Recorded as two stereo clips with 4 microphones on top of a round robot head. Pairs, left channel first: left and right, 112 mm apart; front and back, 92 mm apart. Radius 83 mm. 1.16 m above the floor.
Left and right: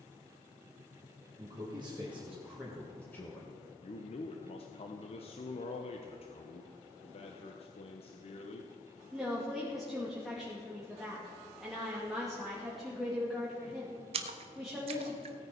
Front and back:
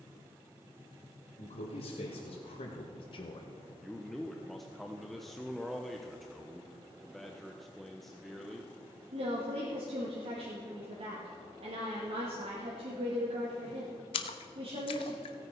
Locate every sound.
1.4 s a man speaking: 15° right, 3 m; by 3.5 s 35° left, 1.1 m
3.8 s a man speaking: 85° left, 1.0 m
9.1 s a woman speaking: straight behind, 2.5 m
14.1 s a splash: 45° right, 0.5 m